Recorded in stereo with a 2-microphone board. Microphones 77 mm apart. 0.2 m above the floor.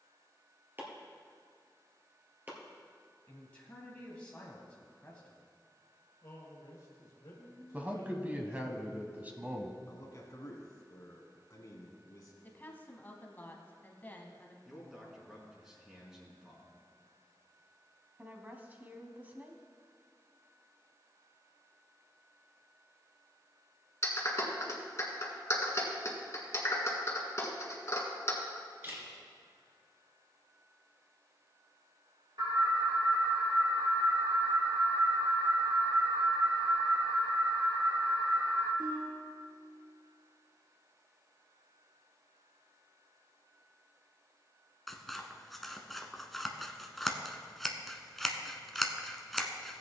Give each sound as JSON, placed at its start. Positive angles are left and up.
{"t": 0.8, "sound": "chopping", "side_deg": -25, "distance_m": 2.5}
{"t": 3.3, "sound": "a man speaking", "side_deg": 15, "distance_m": 1.4}
{"t": 6.2, "sound": "a man speaking", "side_deg": 55, "distance_m": 2.5}
{"t": 7.7, "sound": "a man speaking", "side_deg": -20, "distance_m": 1.0}
{"t": 9.9, "sound": "a man speaking", "side_deg": 45, "distance_m": 1.4}
{"t": 12.4, "sound": "a woman speaking", "side_deg": 25, "distance_m": 1.2}
{"t": 14.7, "sound": "a man speaking", "side_deg": -5, "distance_m": 2.5}
{"t": 18.2, "sound": "a woman speaking", "side_deg": -25, "distance_m": 1.1}
{"t": 24.0, "sound": "a clap", "side_deg": 40, "distance_m": 1.8}
{"t": 28.8, "sound": "a camera shutter", "side_deg": -30, "distance_m": 2.5}
{"t": 32.4, "sound": "an alarm", "side_deg": -60, "distance_m": 3.0}
{"t": 38.8, "sound": "a guitar", "side_deg": -60, "distance_m": 3.5}
{"t": 44.9, "sound": "scissors", "side_deg": 0, "distance_m": 0.9}